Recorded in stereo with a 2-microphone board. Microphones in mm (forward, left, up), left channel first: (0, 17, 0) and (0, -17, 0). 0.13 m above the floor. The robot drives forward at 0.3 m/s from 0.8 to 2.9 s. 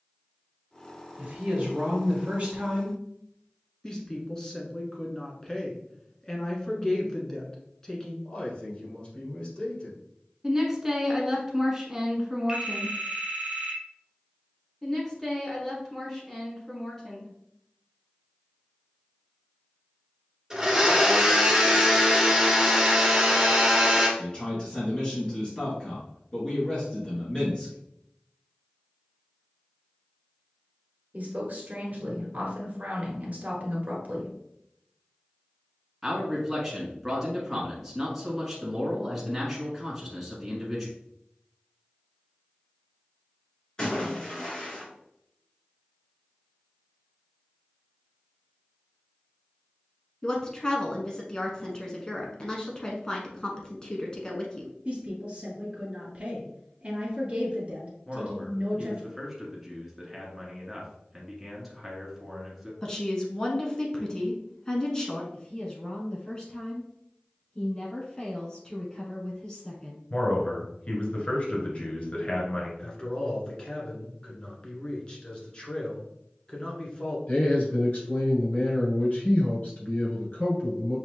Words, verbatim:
If he is wrong the first time, These people simply could not pay, and I forgave the debt, taking I think you must be mistaken. The next day I left Marsh End for Moreton. The next day I left Marsh End for Moreton. They tried to send a mission to Stavka, but we arrested them at Minsk. He spoke strangely, often frowning and stopping abruptly. Our reflection brought into prominence not so much the moral as the national consciousness of the individual. You ought to travel and visit the art centers of Europe, and I shall try to find a competent tutor to go with you. These people simply could not pay, and I forgave the debt, Moreover, taking no he was the first of the Jews that had money enough, and began to hire foreign exhibitors. But she is wonderfully pretty, and in short, if he is wrong the first time, he never fails to recover with his second. Moreover, he was the first of the Jews that had money. After all, the cabin could not be reached, as the trail could not be followed. Day has been explaining the manner in which he hopes to be able to cope with the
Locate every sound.
1.2 s a woman speaking: 35° right (ahead or behind), 2 m; by 3.0 s 40° right (ahead or behind), 2.0 m
3.8 s a woman speaking: 15° left (ahead or behind), 1.2 m
8.2 s a man speaking: 30° left (ahead or behind), 2.5 m
10.4 s a woman speaking: 10° right (ahead or behind), 1.2 m
12.5 s a phone ringing: 20° right (ahead or behind), 1.0 m
14.8 s a woman speaking: 10° left (ahead or behind), 1.9 m
20.5 s a blender: 15° right (ahead or behind), 1.4 m
24.2 s a man speaking: 30° left (ahead or behind), 2 m
31.1 s a woman speaking: 45° right (ahead or behind), 1.7 m
36.0 s a man speaking: centre (ahead or behind), 1.4 m
43.8 s a splash: 20° left (ahead or behind), 2 m
50.2 s a woman speaking: 20° left (ahead or behind), 1.1 m
54.9 s a woman speaking: 30° right (ahead or behind), 1.9 m
58.0 s a man speaking: centre (ahead or behind), 1.3 m
62.8 s a woman speaking: 20° left (ahead or behind), 1.1 m
65.3 s a woman speaking: 20° left (ahead or behind), 2.5 m
70.1 s a man speaking: 35° left (ahead or behind), 1.6 m
72.8 s a man speaking: 25° left (ahead or behind), 1.4 m
77.3 s a man speaking: 45° left (ahead or behind), 2 m